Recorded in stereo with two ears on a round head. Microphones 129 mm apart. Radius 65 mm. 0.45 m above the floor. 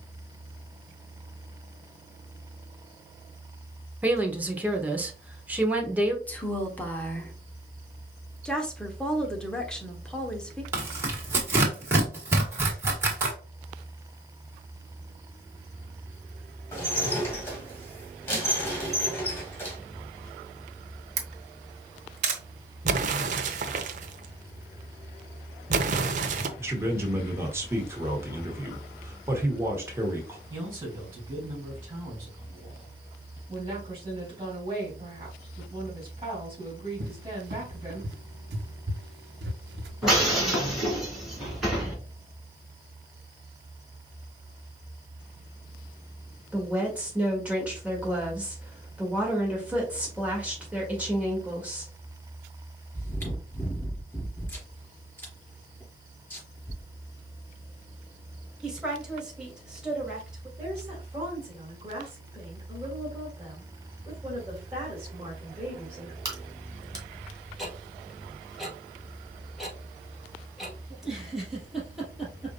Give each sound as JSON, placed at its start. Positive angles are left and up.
{"t": 4.0, "sound": "a woman speaking", "side_deg": -10, "distance_m": 0.9}
{"t": 6.3, "sound": "a woman speaking", "side_deg": 10, "distance_m": 1.0}
{"t": 8.4, "sound": "a woman speaking", "side_deg": 5, "distance_m": 0.9}
{"t": 10.7, "sound": "tearing paper", "side_deg": -20, "distance_m": 1.5}
{"t": 16.7, "sound": "dishes clattering", "side_deg": 20, "distance_m": 2.0}
{"t": 21.2, "sound": "a camera shutter", "side_deg": -50, "distance_m": 1.2}
{"t": 22.9, "sound": "an explosion", "side_deg": -55, "distance_m": 0.6}
{"t": 26.6, "sound": "a man speaking", "side_deg": -15, "distance_m": 1.1}
{"t": 30.5, "sound": "a man speaking", "side_deg": -20, "distance_m": 3.0}
{"t": 33.5, "sound": "a woman speaking", "side_deg": -25, "distance_m": 2.5}
{"t": 37.0, "sound": "a cupboard door", "side_deg": -80, "distance_m": 0.9}
{"t": 40.0, "sound": "breaking glass", "side_deg": 0, "distance_m": 3.0}
{"t": 46.5, "sound": "a woman speaking", "side_deg": -10, "distance_m": 1.6}
{"t": 52.9, "sound": "chewing", "side_deg": 15, "distance_m": 3.5}
{"t": 58.6, "sound": "a woman speaking", "side_deg": -5, "distance_m": 2.0}
{"t": 60.6, "sound": "a woman speaking", "side_deg": -15, "distance_m": 2.5}
{"t": 66.2, "sound": "a crack", "side_deg": -25, "distance_m": 2.5}
{"t": 67.6, "sound": "ticking", "side_deg": 0, "distance_m": 2.5}
{"t": 70.9, "sound": "a giggle", "side_deg": -5, "distance_m": 2.0}